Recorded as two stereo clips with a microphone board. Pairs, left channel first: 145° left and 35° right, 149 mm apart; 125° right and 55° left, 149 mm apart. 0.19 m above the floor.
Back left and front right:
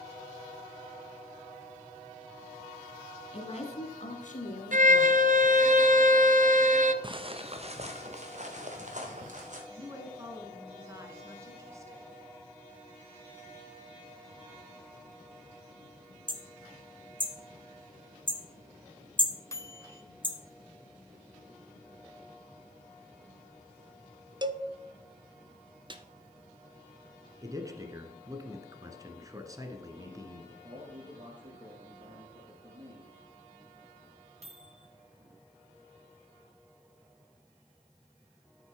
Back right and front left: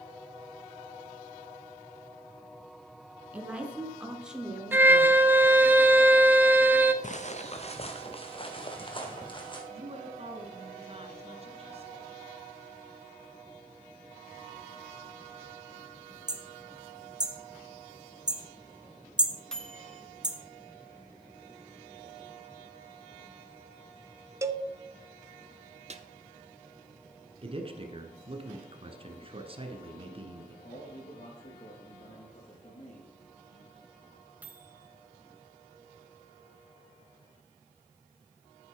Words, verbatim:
A ditch digger, looking at the question short-sightedly, may deem all legal box recordings are in public domain.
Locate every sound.
3.3 s a woman speaking: 130° left, 1.3 m; by 5.2 s 145° left, 2.5 m
4.7 s a violin: 20° right, 0.7 m
7.0 s footsteps: 90° right, 0.8 m; by 9.6 s 70° right, 2.5 m
9.7 s a woman speaking: 30° left, 2 m
16.3 s hammering: 5° left, 1.3 m
19.5 s a microwave: 160° left, 0.8 m
24.4 s a cowbell: straight ahead, 0.5 m
25.9 s a snare drum: 20° left, 0.7 m
27.4 s a man speaking: 25° left, 1.5 m
30.6 s a man speaking: 90° right, 4.5 m
34.4 s a microwave: 20° right, 1.3 m